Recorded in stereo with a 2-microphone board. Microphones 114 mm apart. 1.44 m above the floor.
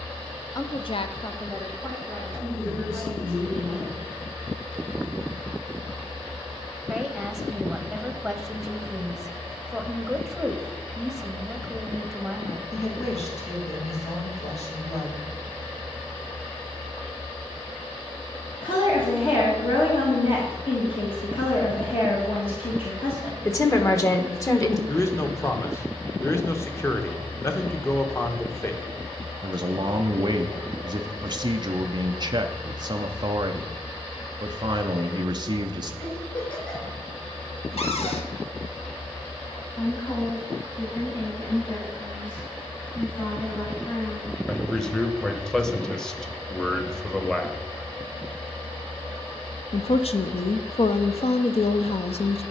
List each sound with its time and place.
0.6 s a woman speaking: 30° left (ahead or behind), 0.7 m; by 3.3 s 15° left (ahead or behind), 3 m
2.3 s a man speaking: 10° left (ahead or behind), 4 m
6.9 s a woman speaking: 5° right (ahead or behind), 0.8 m
12.7 s a woman speaking: 75° left (ahead or behind), 2 m
18.6 s a woman speaking: 60° left (ahead or behind), 1.5 m
23.4 s a woman speaking: 30° left (ahead or behind), 1.0 m
24.9 s a man speaking: 25° left (ahead or behind), 0.9 m
29.4 s a man speaking: 40° right (ahead or behind), 0.5 m
36.0 s a giggle: 50° left (ahead or behind), 4 m
37.8 s a cupboard door: 70° left (ahead or behind), 0.9 m
39.8 s a woman speaking: 45° left (ahead or behind), 4.5 m
44.5 s a man speaking: 5° left (ahead or behind), 0.8 m
49.7 s a woman speaking: 65° left (ahead or behind), 0.6 m